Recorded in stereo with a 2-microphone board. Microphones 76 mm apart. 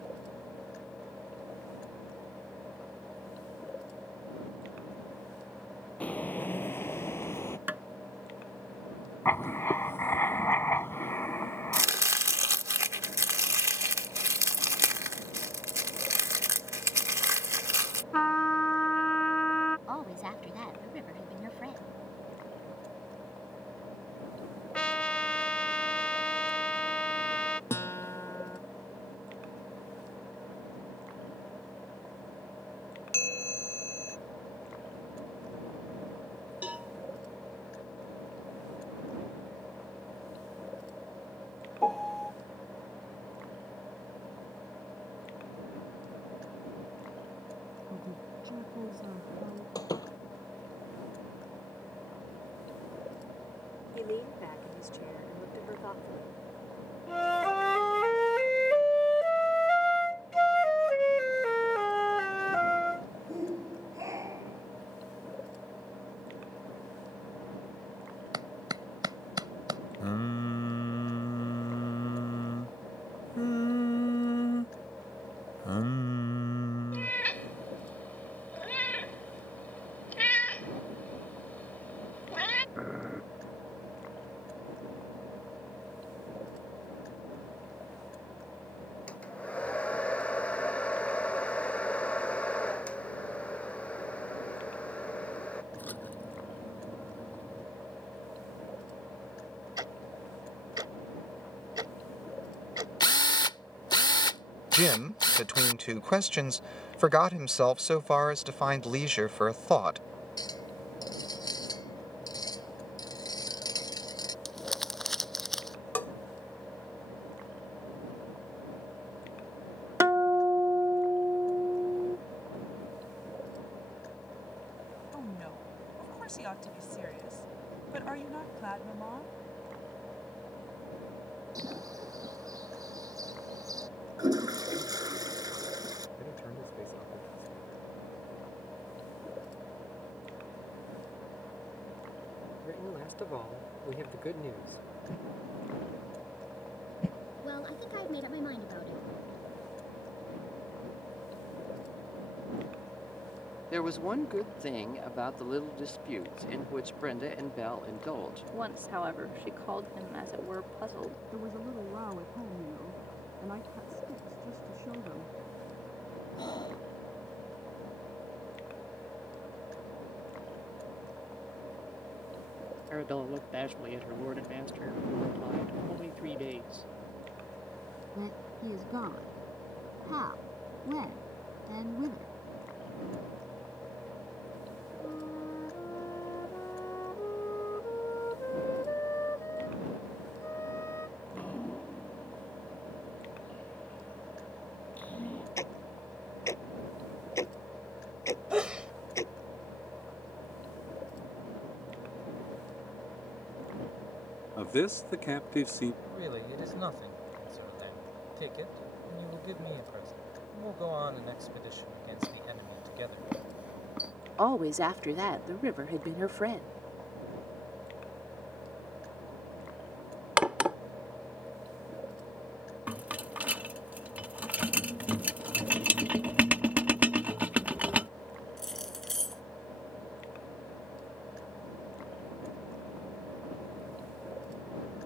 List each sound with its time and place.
6.0 s footsteps: 20° left (ahead or behind); by 7.6 s 40° left (ahead or behind)
7.7 s tapping: 25° right (ahead or behind)
9.2 s writing: 35° left (ahead or behind)
11.7 s chopping: 45° right (ahead or behind)
18.1 s a trumpet: 15° left (ahead or behind)
19.9 s a woman speaking: 15° right (ahead or behind)
24.7 s a trumpet: 15° left (ahead or behind)
27.7 s a guitar: 35° left (ahead or behind)
33.1 s a bell: 40° left (ahead or behind)
36.6 s a cowbell: 20° right (ahead or behind)
41.8 s a piano: centre (ahead or behind)
47.9 s a woman speaking: 80° right
49.8 s a door slam: 60° left (ahead or behind)
54.0 s a woman speaking: 40° left (ahead or behind)
57.1 s a flute: 5° left (ahead or behind)
63.3 s a shout: 50° right (ahead or behind)
68.3 s a clap: 75° right (ahead or behind)
70.0 s singing: 70° left (ahead or behind)
76.9 s a cat meowing: 25° left (ahead or behind)
82.8 s boiling: 5° right (ahead or behind)
89.1 s a hair dryer: 20° left (ahead or behind)
95.7 s a splash: 25° left (ahead or behind)
99.8 s ticking: 70° right (ahead or behind)
103.0 s a drill: 85° left
104.7 s a man speaking: 10° right (ahead or behind)
110.4 s a clink: 65° left (ahead or behind)
114.5 s crumpling: 5° left (ahead or behind)
116.0 s a bell: 25° left (ahead or behind)
120.0 s a guitar: 40° right (ahead or behind)
125.1 s a woman speaking: 10° left (ahead or behind)
131.6 s a bird: 55° right (ahead or behind)
134.2 s a toilet flushing: 60° right (ahead or behind)
136.2 s a man speaking: 30° left (ahead or behind)
142.6 s a man speaking: 30° left (ahead or behind)
145.1 s a whoosh: 5° left (ahead or behind)
147.4 s a woman speaking: 80° left
153.7 s a woman speaking: 15° left (ahead or behind)
158.5 s a woman speaking: 25° right (ahead or behind)
161.3 s a woman speaking: 45° right (ahead or behind)
166.4 s breathing: 80° left
172.9 s a man speaking: 20° right (ahead or behind)
178.2 s a woman speaking: 55° right (ahead or behind)
185.0 s a flute: 40° left (ahead or behind)
191.2 s dripping: 25° left (ahead or behind)
195.6 s ticking: 45° left (ahead or behind)
198.5 s a sneeze: 15° right (ahead or behind)
204.6 s a man speaking: 35° left (ahead or behind)
206.0 s a man speaking: 65° right (ahead or behind)
212.2 s a squeak: 20° right (ahead or behind)
214.4 s a woman speaking: 45° right (ahead or behind)
220.4 s a crack: 20° right (ahead or behind)
222.9 s a rattle: 20° right (ahead or behind)
228.6 s keys jangling: 5° left (ahead or behind)